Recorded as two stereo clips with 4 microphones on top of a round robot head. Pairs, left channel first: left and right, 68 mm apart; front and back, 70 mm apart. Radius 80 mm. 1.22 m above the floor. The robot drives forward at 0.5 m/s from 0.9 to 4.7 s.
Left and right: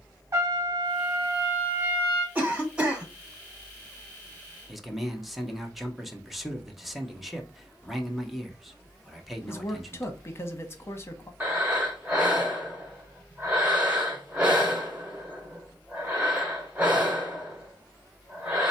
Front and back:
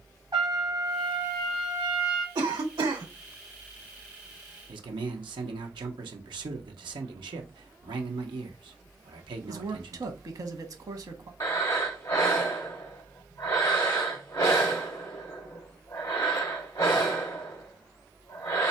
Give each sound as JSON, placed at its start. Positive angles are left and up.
{"t": 0.3, "sound": "a trumpet", "azimuth_deg": -130, "distance_m": 0.6}
{"t": 2.4, "sound": "a cough", "azimuth_deg": -160, "distance_m": 2.0}
{"t": 4.7, "sound": "a man speaking", "azimuth_deg": 180, "distance_m": 0.8}
{"t": 9.5, "sound": "a man speaking", "azimuth_deg": 145, "distance_m": 1.1}
{"t": 11.4, "sound": "breathing", "azimuth_deg": -25, "distance_m": 0.6}